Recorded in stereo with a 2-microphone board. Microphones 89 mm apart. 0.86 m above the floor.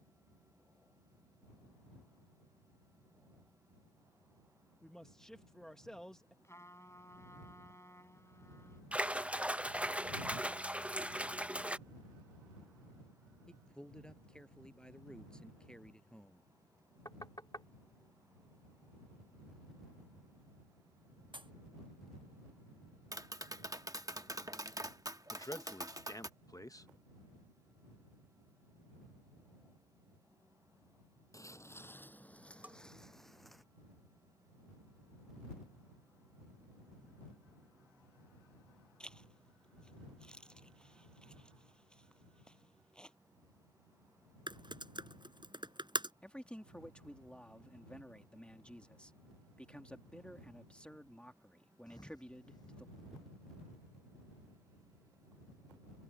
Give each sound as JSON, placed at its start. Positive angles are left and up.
{"t": 4.8, "sound": "a man speaking", "side_deg": 5}
{"t": 6.4, "sound": "a trumpet", "side_deg": 35}
{"t": 8.9, "sound": "a splash", "side_deg": -15}
{"t": 13.5, "sound": "a man speaking", "side_deg": 10}
{"t": 17.1, "sound": "knocking", "side_deg": 50}
{"t": 21.3, "sound": "a pop", "side_deg": -70}
{"t": 23.1, "sound": "tapping", "side_deg": -45}
{"t": 25.3, "sound": "a man speaking", "side_deg": 40}
{"t": 31.3, "sound": "footsteps", "side_deg": 40}
{"t": 32.6, "sound": "a bell", "side_deg": -15}
{"t": 39.0, "sound": "a zipper", "side_deg": 10}
{"t": 44.5, "sound": "typing on a keyboard", "side_deg": -65}
{"t": 46.2, "sound": "a man speaking", "side_deg": 10}
{"t": 51.9, "sound": "a thud", "side_deg": 55}